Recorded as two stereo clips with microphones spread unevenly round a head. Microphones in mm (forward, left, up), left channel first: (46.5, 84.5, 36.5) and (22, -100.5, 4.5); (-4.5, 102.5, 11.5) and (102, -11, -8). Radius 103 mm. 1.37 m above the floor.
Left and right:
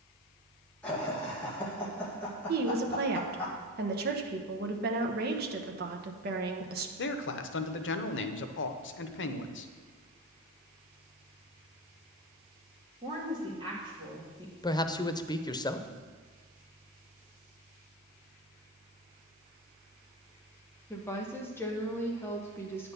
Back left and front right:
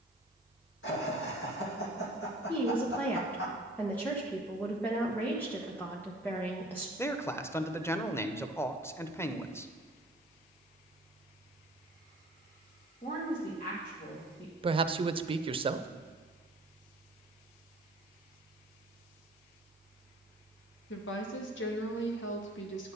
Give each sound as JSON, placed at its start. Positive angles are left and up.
{"t": 0.8, "sound": "laughter", "azimuth_deg": 170, "distance_m": 1.8}
{"t": 2.5, "sound": "a woman speaking", "azimuth_deg": -145, "distance_m": 0.9}
{"t": 7.0, "sound": "a man speaking", "azimuth_deg": 55, "distance_m": 0.8}
{"t": 13.0, "sound": "a woman speaking", "azimuth_deg": -165, "distance_m": 1.7}
{"t": 14.6, "sound": "a man speaking", "azimuth_deg": 15, "distance_m": 0.6}
{"t": 20.9, "sound": "a woman speaking", "azimuth_deg": 165, "distance_m": 0.8}